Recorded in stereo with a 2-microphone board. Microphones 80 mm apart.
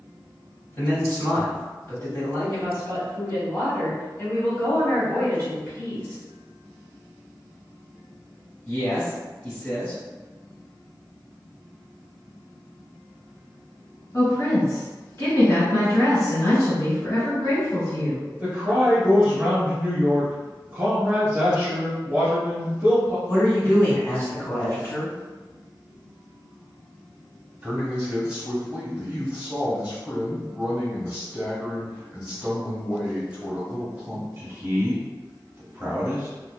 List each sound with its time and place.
0.8 s a man speaking: 30° left (ahead or behind), 1.6 m
2.5 s a woman speaking: 40° left (ahead or behind), 1.5 m
8.7 s a man speaking: 25° left (ahead or behind), 1.4 m
14.1 s a woman speaking: 40° left (ahead or behind), 1.7 m
18.4 s a man speaking: 20° right (ahead or behind), 1.1 m
23.3 s a woman speaking: 35° left (ahead or behind), 1.7 m
27.6 s a man speaking: 20° right (ahead or behind), 1.3 m
34.4 s a man speaking: 35° right (ahead or behind), 1.1 m